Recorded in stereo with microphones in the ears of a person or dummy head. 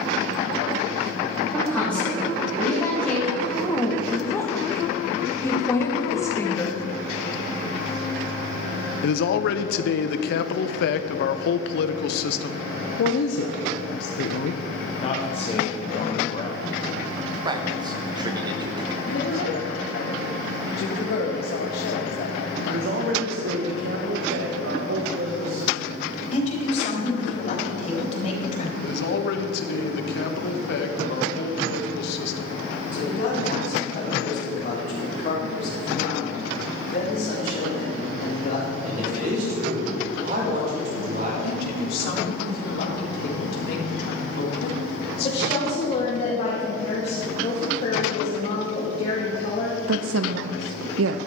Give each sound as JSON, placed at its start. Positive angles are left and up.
{"t": 1.5, "sound": "a woman speaking", "side_deg": 5, "distance_m": 3.5}
{"t": 3.6, "sound": "a woman speaking", "side_deg": 10, "distance_m": 1.4}
{"t": 9.0, "sound": "a man speaking", "side_deg": 60, "distance_m": 0.8}
{"t": 13.0, "sound": "a woman speaking", "side_deg": 50, "distance_m": 0.7}
{"t": 15.0, "sound": "a man speaking", "side_deg": 30, "distance_m": 1.3}
{"t": 17.4, "sound": "a man speaking", "side_deg": -25, "distance_m": 1.0}
{"t": 19.1, "sound": "a man speaking", "side_deg": 60, "distance_m": 1.2}
{"t": 22.7, "sound": "a man speaking", "side_deg": -60, "distance_m": 1.4}
{"t": 26.3, "sound": "a woman speaking", "side_deg": 45, "distance_m": 4.0}
{"t": 28.8, "sound": "a man speaking", "side_deg": 70, "distance_m": 1.6}
{"t": 32.9, "sound": "a man speaking", "side_deg": 45, "distance_m": 3.5}
{"t": 38.8, "sound": "a man speaking", "side_deg": -50, "distance_m": 4.0}
{"t": 41.4, "sound": "a woman speaking", "side_deg": 65, "distance_m": 3.0}
{"t": 45.2, "sound": "a woman speaking", "side_deg": 35, "distance_m": 1.9}
{"t": 49.9, "sound": "a woman speaking", "side_deg": -80, "distance_m": 0.6}